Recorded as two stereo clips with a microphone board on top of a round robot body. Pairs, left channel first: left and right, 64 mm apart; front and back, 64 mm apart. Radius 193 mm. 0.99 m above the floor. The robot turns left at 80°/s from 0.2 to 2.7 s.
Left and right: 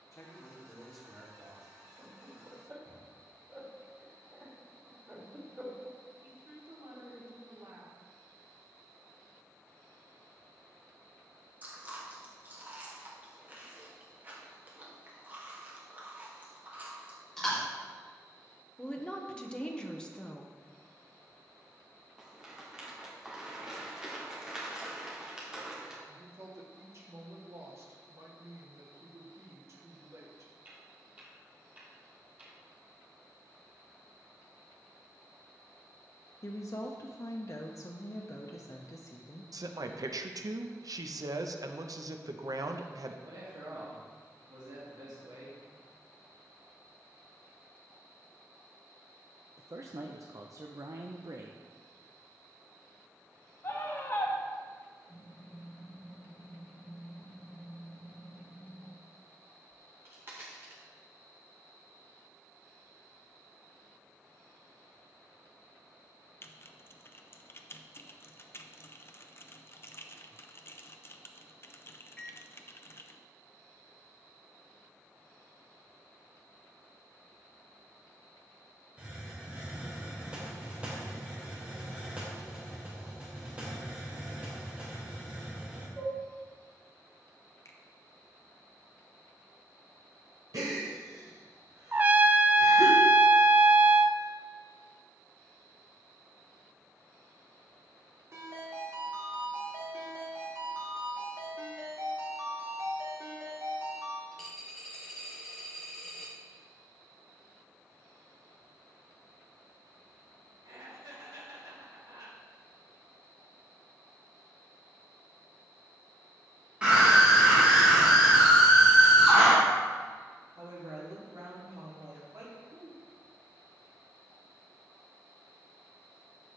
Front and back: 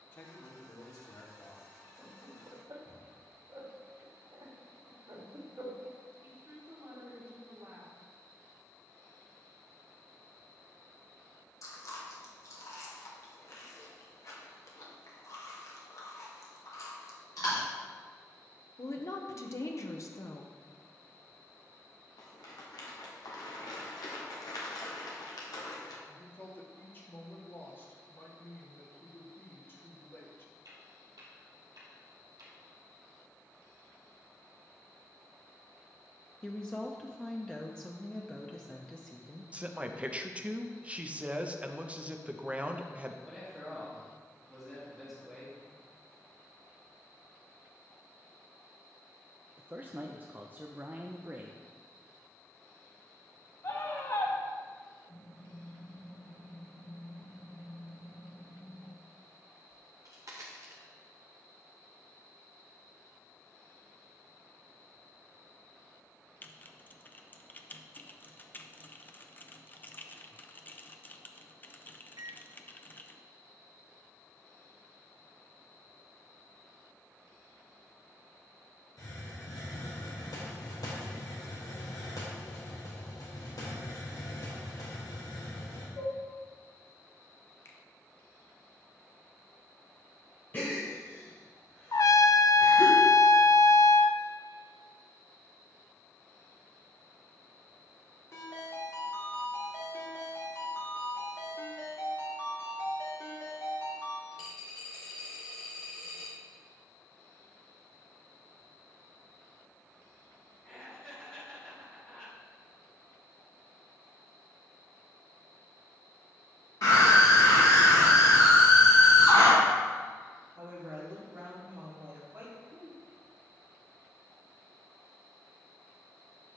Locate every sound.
0.1 s a man speaking: 55° left, 2.5 m; by 1.8 s 70° right, 2.5 m
2.0 s laughter: 95° right, 4 m; by 6.0 s 150° right, 4 m
6.2 s a woman speaking: 135° right, 3.5 m
11.6 s chewing: 30° right, 2 m
17.4 s chewing: 10° left, 3.5 m
18.8 s a woman speaking: 15° left, 1.3 m
22.2 s a rattle: 10° right, 1.7 m
26.1 s a woman speaking: 55° right, 2.5 m
30.6 s footsteps: 160° right, 1.7 m
36.4 s a woman speaking: 75° left, 1.1 m
39.5 s a man speaking: 110° right, 0.9 m
43.3 s a man speaking: 95° right, 2.5 m
49.6 s a man speaking: 120° right, 0.7 m
53.6 s a scream: 40° left, 1.9 m
55.1 s typing on a keyboard: 35° left, 4 m
59.7 s a crack: 145° right, 1.0 m
66.4 s typing on a keyboard: 50° left, 1.0 m
72.2 s a microwave: 165° left, 0.8 m
79.0 s a hiss: 20° right, 2.5 m
86.0 s dishes clattering: 5° right, 2.5 m
87.7 s a finger snap: 45° left, 0.9 m
90.5 s a gasp: 60° right, 1.1 m
91.9 s a trumpet: 30° right, 0.6 m
98.3 s a ringtone: 45° right, 2 m
104.3 s a dropped coin: 10° left, 1.5 m
110.6 s laughter: 80° right, 3.5 m
116.8 s a scream: 20° right, 4.5 m
120.6 s a woman speaking: 125° right, 2.5 m